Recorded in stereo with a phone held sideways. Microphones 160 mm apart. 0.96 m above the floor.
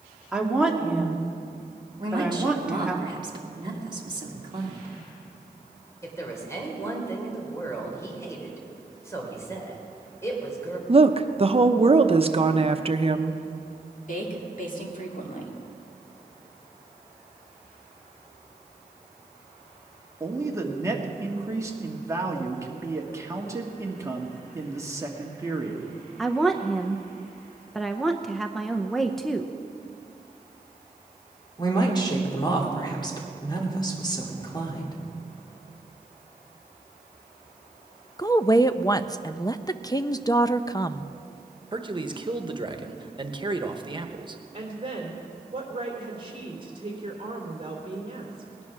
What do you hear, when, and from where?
0.3 s a woman speaking: 5° right (ahead or behind), 1.6 m
2.0 s a woman speaking: 30° right (ahead or behind), 1.9 m
6.0 s a woman speaking: 15° left (ahead or behind), 3 m
10.9 s a woman speaking: 35° right (ahead or behind), 0.7 m
14.1 s a woman speaking: 55° left (ahead or behind), 2.5 m
20.2 s a man speaking: 20° right (ahead or behind), 1.6 m
26.2 s a woman speaking: centre (ahead or behind), 0.6 m
31.6 s a woman speaking: 25° left (ahead or behind), 2.5 m
38.2 s a woman speaking: 25° left (ahead or behind), 0.5 m
41.7 s a man speaking: 30° right (ahead or behind), 1.0 m
44.5 s a woman speaking: 35° right (ahead or behind), 3 m